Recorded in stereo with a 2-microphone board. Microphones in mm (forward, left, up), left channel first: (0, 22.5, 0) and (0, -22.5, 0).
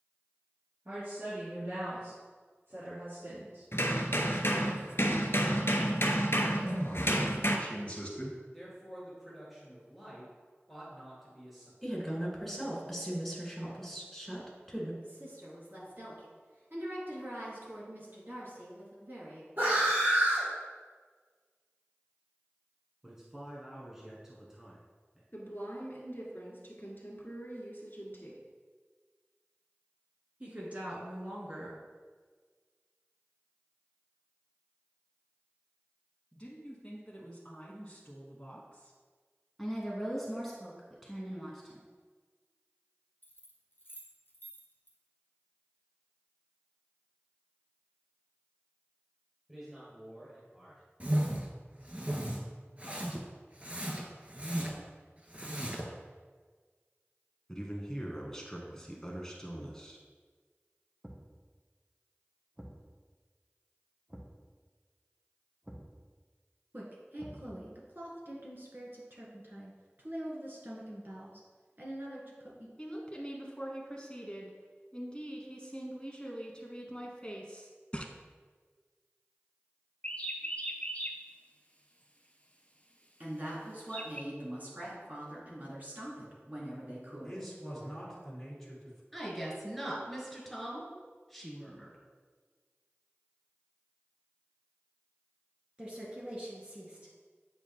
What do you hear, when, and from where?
0.8 s a woman speaking: 50° right (ahead or behind), 3 m
3.7 s hammering: 65° left (ahead or behind), 0.7 m
6.6 s a man speaking: 30° left (ahead or behind), 2 m
8.5 s a man speaking: 5° left (ahead or behind), 2.5 m
11.8 s a woman speaking: centre (ahead or behind), 1.8 m
15.0 s a woman speaking: 50° right (ahead or behind), 2.5 m
19.6 s a scream: 50° right (ahead or behind), 2.5 m
23.0 s a man speaking: 10° right (ahead or behind), 1.3 m
25.3 s a woman speaking: 50° left (ahead or behind), 1.8 m
30.4 s a woman speaking: 30° right (ahead or behind), 1.6 m
36.3 s a woman speaking: 25° left (ahead or behind), 1.2 m
39.6 s a woman speaking: centre (ahead or behind), 1.1 m
43.2 s keys jangling: 50° left (ahead or behind), 1.4 m
49.5 s a man speaking: 15° right (ahead or behind), 2 m
51.0 s a whoosh: 30° right (ahead or behind), 1.0 m
57.5 s a man speaking: 15° left (ahead or behind), 1.2 m
61.0 s a thud: 15° right (ahead or behind), 1.5 m
66.7 s a woman speaking: 50° right (ahead or behind), 1.8 m
72.8 s a woman speaking: 25° left (ahead or behind), 1.2 m
77.9 s a splash: 25° left (ahead or behind), 0.6 m
80.0 s a bird: 30° left (ahead or behind), 0.7 m
83.2 s a woman speaking: 40° right (ahead or behind), 2 m
87.2 s a man speaking: 5° left (ahead or behind), 2.5 m
89.1 s a woman speaking: centre (ahead or behind), 1.9 m
95.8 s a woman speaking: 25° right (ahead or behind), 2.5 m